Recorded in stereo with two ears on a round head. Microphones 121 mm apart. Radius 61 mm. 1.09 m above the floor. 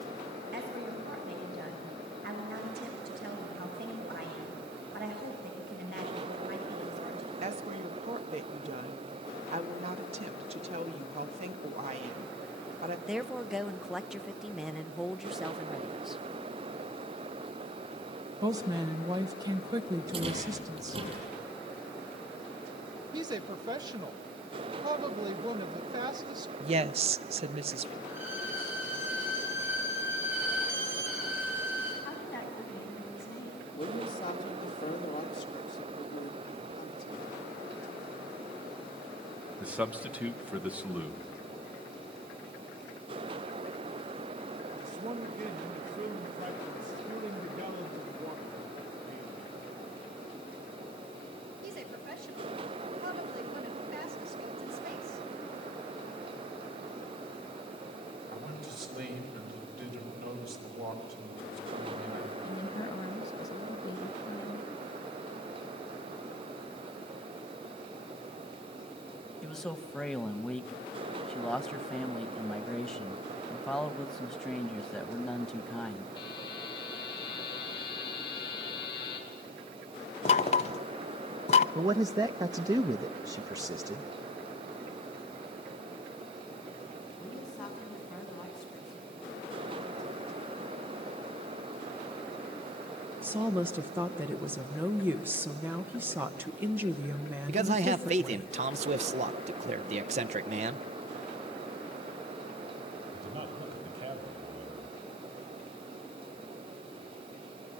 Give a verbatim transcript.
As for your part, Major John, I will not attempt to tell you how thankful I am, but I hope that you can imagine what my feelings are to you. As for your part, Major John, I will not attempt to tell you how thankful I am, but I... Therefore go and collect your fifty men and hold yourself in readiness. Both man and wife came quickly to assistance. He's a professional. Probably one of the fastest... Yes, said Missus B. How did that go in his name? When we sat on the further outskirts of the wood, the substitute for the saloon. Swung again in the trilling fragments, fueling the gallons of water. He's a professional. Probably one of the fastest skates in space. I went to sleep and didn't notice the walk till it was coming in. And in her arms was a little baby crying. She was so frail and weak. She lost her family in migration and followed with some strangers that were none too kind. But what has that got to do with it? She persisted. Saul must have thought that it was of no use, so now he sought to injure the young man. Because I have faith in Tom Swift's luck, declared the eccentric man.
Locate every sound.
0.5 s a woman speaking: 85° right, 7 m
7.4 s a woman speaking: 45° right (ahead or behind), 1.2 m
13.1 s a woman speaking: 5° right (ahead or behind), 0.6 m
18.4 s a woman speaking: 25° right (ahead or behind), 1.0 m
20.1 s a rattle: 45° right (ahead or behind), 9 m
23.1 s a woman speaking: 30° right (ahead or behind), 1.0 m
26.6 s a woman speaking: 50° right (ahead or behind), 0.6 m
28.1 s a violin: 15° right (ahead or behind), 8 m
32.0 s a woman speaking: 20° left (ahead or behind), 9.5 m
33.7 s a woman speaking: 35° left (ahead or behind), 2 m
39.6 s a man speaking: 10° right (ahead or behind), 1.2 m
44.7 s a man speaking: 65° right (ahead or behind), 1.8 m
51.6 s a woman speaking: 80° right, 3.5 m
58.3 s a man speaking: 85° right, 5 m
62.4 s a woman speaking: 25° left (ahead or behind), 0.7 m
69.4 s a man speaking: 5° left (ahead or behind), 1.1 m
76.2 s a buzzer: 35° left (ahead or behind), 6 m
80.2 s knocking: 50° left (ahead or behind), 0.6 m
81.8 s a man speaking: 30° right (ahead or behind), 0.6 m
87.2 s a woman speaking: 5° left (ahead or behind), 8 m
93.2 s a woman speaking: 15° right (ahead or behind), 1.0 m
97.5 s a man speaking: 50° right (ahead or behind), 0.7 m
103.1 s a man speaking: 50° right (ahead or behind), 5 m